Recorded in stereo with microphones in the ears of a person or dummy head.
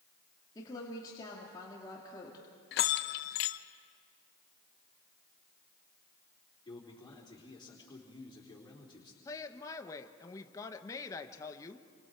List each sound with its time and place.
0.6 s a woman speaking: 20° left (ahead or behind), 2.5 m
2.7 s a bell: 60° left (ahead or behind), 0.8 m
6.7 s a man speaking: 20° left (ahead or behind), 4 m
9.2 s a woman speaking: 15° left (ahead or behind), 1.2 m